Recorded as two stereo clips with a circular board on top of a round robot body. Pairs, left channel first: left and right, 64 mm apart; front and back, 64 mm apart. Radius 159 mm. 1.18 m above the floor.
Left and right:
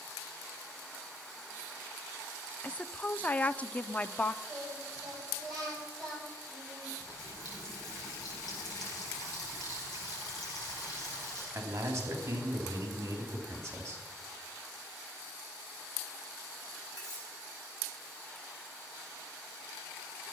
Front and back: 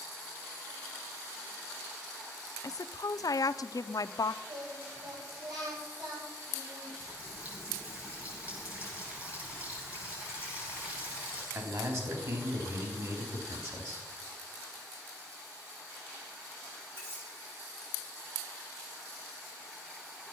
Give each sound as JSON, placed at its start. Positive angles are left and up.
{"t": 2.6, "sound": "a woman speaking", "azimuth_deg": 20, "distance_m": 0.6}
{"t": 4.5, "sound": "singing", "azimuth_deg": 175, "distance_m": 8.5}
{"t": 7.0, "sound": "a running tap", "azimuth_deg": 115, "distance_m": 7.0}
{"t": 11.5, "sound": "a man speaking", "azimuth_deg": -145, "distance_m": 3.5}
{"t": 17.0, "sound": "cutlery clinking", "azimuth_deg": 130, "distance_m": 6.5}